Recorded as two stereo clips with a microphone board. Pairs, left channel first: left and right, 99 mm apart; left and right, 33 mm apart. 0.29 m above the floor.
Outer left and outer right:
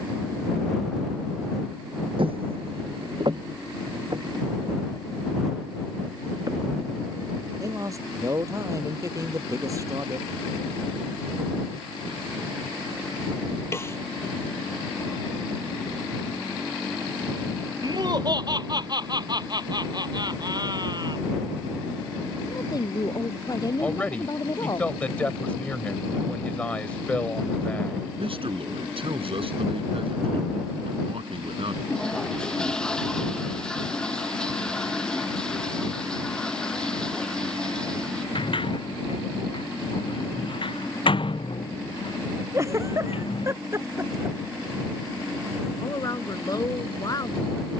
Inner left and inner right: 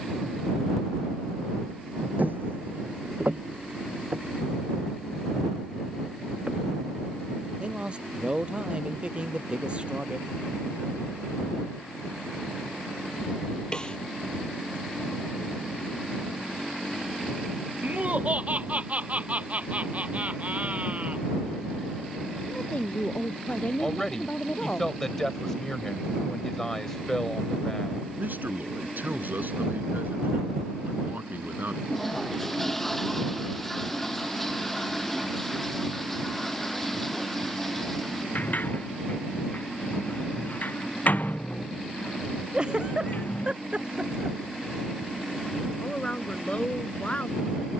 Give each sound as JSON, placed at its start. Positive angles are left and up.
{"t": 2.2, "sound": "footsteps", "side_deg": -60}
{"t": 7.6, "sound": "a man speaking", "side_deg": -35}
{"t": 13.7, "sound": "a snare drum", "side_deg": 25}
{"t": 17.8, "sound": "laughter", "side_deg": -45}
{"t": 22.5, "sound": "a woman speaking", "side_deg": 40}
{"t": 23.8, "sound": "a man speaking", "side_deg": 15}
{"t": 28.2, "sound": "a man speaking", "side_deg": -70}
{"t": 31.9, "sound": "a toilet flushing", "side_deg": 10}
{"t": 38.4, "sound": "a sliding door", "side_deg": 60}
{"t": 42.5, "sound": "a giggle", "side_deg": -30}
{"t": 45.8, "sound": "a woman speaking", "side_deg": 40}